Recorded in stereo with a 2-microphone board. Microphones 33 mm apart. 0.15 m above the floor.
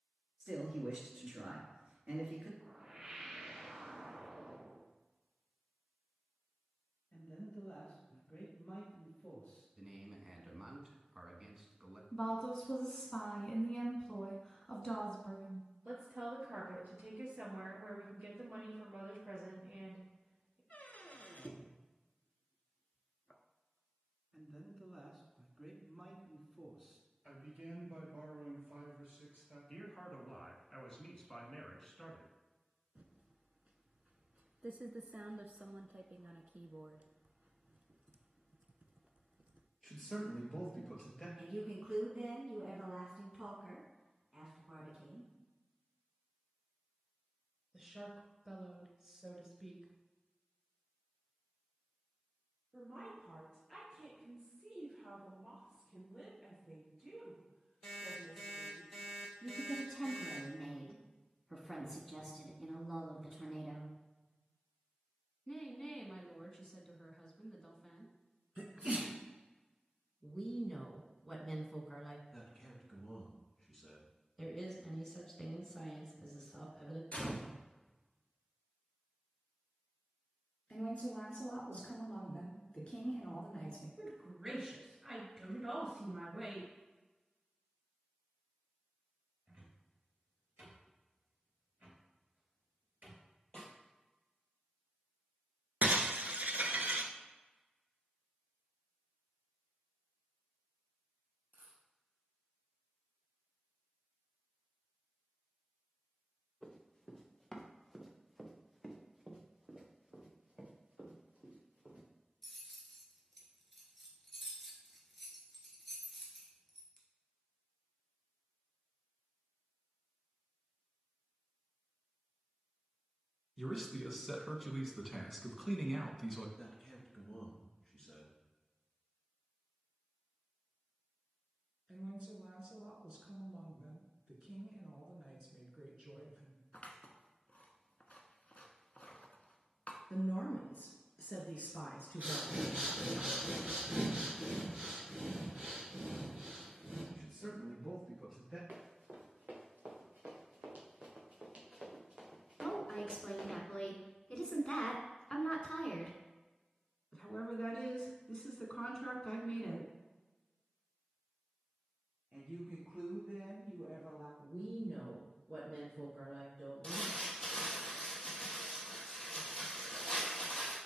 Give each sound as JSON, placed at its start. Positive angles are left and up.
{"t": 0.4, "sound": "a man speaking", "side_deg": -50, "distance_m": 2.5}
{"t": 2.6, "sound": "a whoosh", "side_deg": -30, "distance_m": 2.0}
{"t": 7.1, "sound": "a man speaking", "side_deg": 45, "distance_m": 3.0}
{"t": 9.8, "sound": "a man speaking", "side_deg": -20, "distance_m": 1.3}
{"t": 12.1, "sound": "a woman speaking", "side_deg": 20, "distance_m": 1.4}
{"t": 15.8, "sound": "a woman speaking", "side_deg": -55, "distance_m": 2.5}
{"t": 20.7, "sound": "a squeak", "side_deg": 55, "distance_m": 0.8}
{"t": 24.3, "sound": "a man speaking", "side_deg": -20, "distance_m": 1.5}
{"t": 27.2, "sound": "a man speaking", "side_deg": -65, "distance_m": 3.5}
{"t": 29.7, "sound": "a man speaking", "side_deg": 20, "distance_m": 1.5}
{"t": 33.0, "sound": "typing on a keyboard", "side_deg": -55, "distance_m": 0.6}
{"t": 39.8, "sound": "a man speaking", "side_deg": 10, "distance_m": 2.5}
{"t": 41.4, "sound": "a woman speaking", "side_deg": -30, "distance_m": 1.7}
{"t": 47.7, "sound": "a woman speaking", "side_deg": -20, "distance_m": 2.0}
{"t": 52.7, "sound": "a woman speaking", "side_deg": -20, "distance_m": 3.5}
{"t": 57.8, "sound": "an alarm clock", "side_deg": 5, "distance_m": 2.5}
{"t": 59.4, "sound": "a woman speaking", "side_deg": -10, "distance_m": 1.2}
{"t": 65.5, "sound": "a woman speaking", "side_deg": 20, "distance_m": 1.2}
{"t": 68.6, "sound": "a sneeze", "side_deg": -45, "distance_m": 1.6}
{"t": 70.2, "sound": "a woman speaking", "side_deg": 10, "distance_m": 1.2}
{"t": 72.3, "sound": "a man speaking", "side_deg": 5, "distance_m": 2.0}
{"t": 74.4, "sound": "a woman speaking", "side_deg": 15, "distance_m": 1.7}
{"t": 77.1, "sound": "a gunshot", "side_deg": 40, "distance_m": 1.8}
{"t": 80.7, "sound": "a woman speaking", "side_deg": 35, "distance_m": 2.0}
{"t": 84.0, "sound": "a woman speaking", "side_deg": -20, "distance_m": 3.0}
{"t": 89.5, "sound": "a cupboard door", "side_deg": -60, "distance_m": 3.0}
{"t": 93.5, "sound": "a snare drum", "side_deg": 20, "distance_m": 3.0}
{"t": 95.8, "sound": "breaking glass", "side_deg": -55, "distance_m": 0.7}
{"t": 101.5, "sound": "a dropped coin", "side_deg": -75, "distance_m": 2.0}
{"t": 106.6, "sound": "running footsteps", "side_deg": 25, "distance_m": 1.9}
{"t": 112.4, "sound": "keys jangling", "side_deg": 0, "distance_m": 1.8}
{"t": 117.0, "sound": "scissors", "side_deg": 5, "distance_m": 1.6}
{"t": 123.6, "sound": "a man speaking", "side_deg": 0, "distance_m": 1.1}
{"t": 126.6, "sound": "a man speaking", "side_deg": 15, "distance_m": 1.8}
{"t": 131.9, "sound": "a woman speaking", "side_deg": -35, "distance_m": 2.0}
{"t": 136.7, "sound": "scissors", "side_deg": 40, "distance_m": 0.9}
{"t": 140.1, "sound": "a woman speaking", "side_deg": 55, "distance_m": 2.5}
{"t": 142.2, "sound": "breathing", "side_deg": -50, "distance_m": 3.0}
{"t": 147.1, "sound": "a man speaking", "side_deg": -15, "distance_m": 3.5}
{"t": 148.7, "sound": "running footsteps", "side_deg": -90, "distance_m": 3.5}
{"t": 152.6, "sound": "a woman speaking", "side_deg": 35, "distance_m": 1.4}
{"t": 157.1, "sound": "a woman speaking", "side_deg": 30, "distance_m": 1.3}
{"t": 162.3, "sound": "a woman speaking", "side_deg": -45, "distance_m": 3.0}
{"t": 164.4, "sound": "a woman speaking", "side_deg": -40, "distance_m": 3.0}
{"t": 166.8, "sound": "crumpling", "side_deg": 25, "distance_m": 2.5}